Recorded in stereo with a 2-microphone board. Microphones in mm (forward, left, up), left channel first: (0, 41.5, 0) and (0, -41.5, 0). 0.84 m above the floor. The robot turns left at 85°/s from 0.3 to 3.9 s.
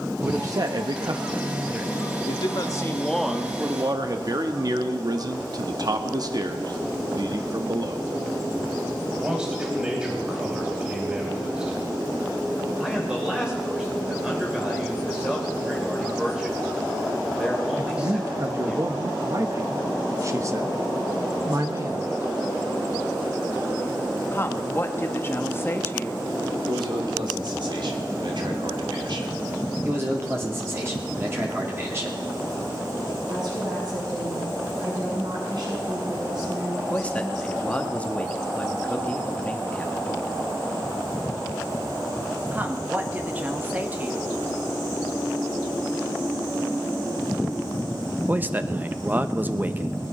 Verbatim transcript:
would upset every customer. It did not seem long before the water had very nearly risen to the top of the stairs, leading from below. Once the true nature of color became manifest. I am the last person to undervalue the self-regarding virtues. They are only second. My thing, she said. My thing. Come, what did the general say to you? It was an unpleasant sensation, but I tried hard to banish it. It was an unpleasant sensation, but I tried hard to banish it. As for that, I did not actually feel this man. Twice that night, Rod was awakened by Mukoki opening the cabin door. Come, what did the general say to you? Twice that night, Rod was awakened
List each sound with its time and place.
0.2 s a man speaking: 35° right, 0.6 m; by 1.9 s 175° right, 0.6 m
2.3 s a man speaking: 85° left, 1.0 m; by 8.1 s 55° right, 1.0 m
9.2 s a man speaking: 25° right (ahead or behind), 3 m
12.8 s a man speaking: 10° right (ahead or behind), 4 m
17.8 s a man speaking: 40° right (ahead or behind), 1.1 m
24.3 s a woman speaking: 30° left (ahead or behind), 1.3 m
26.6 s a man speaking: 75° right (ahead or behind), 3 m
29.9 s a man speaking: 30° right (ahead or behind), 2 m
33.3 s a woman speaking: 60° right (ahead or behind), 7.5 m
36.9 s a man speaking: 15° left (ahead or behind), 1.2 m
42.5 s a woman speaking: 20° right (ahead or behind), 1.3 m
48.3 s a man speaking: 25° right (ahead or behind), 0.6 m